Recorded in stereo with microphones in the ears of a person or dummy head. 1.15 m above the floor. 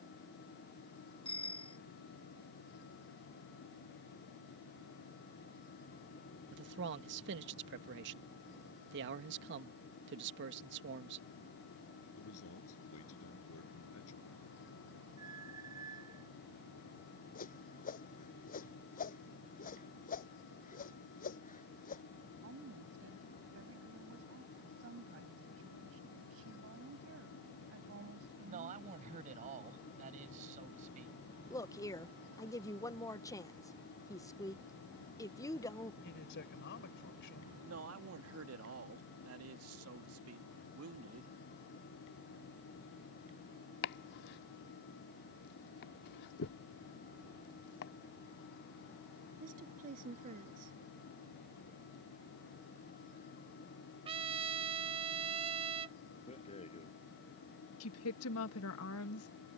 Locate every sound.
1.2 s a bicycle bell: 25° left (ahead or behind)
6.5 s a man speaking: 65° right (ahead or behind)
12.2 s a man speaking: 75° left (ahead or behind)
15.2 s a squeak: 20° right (ahead or behind)
17.4 s a whoosh: 40° left (ahead or behind)
22.4 s a woman speaking: 80° right
28.4 s a man speaking: 45° right (ahead or behind)
31.5 s a woman speaking: 15° left (ahead or behind)
36.0 s a man speaking: 55° left (ahead or behind)
37.6 s a man speaking: 80° right
43.8 s chopping: 50° left (ahead or behind)
49.4 s a woman speaking: 45° right (ahead or behind)
54.0 s a trumpet: 30° right (ahead or behind)
56.3 s a rattle: 30° left (ahead or behind)
57.8 s a woman speaking: 70° left (ahead or behind)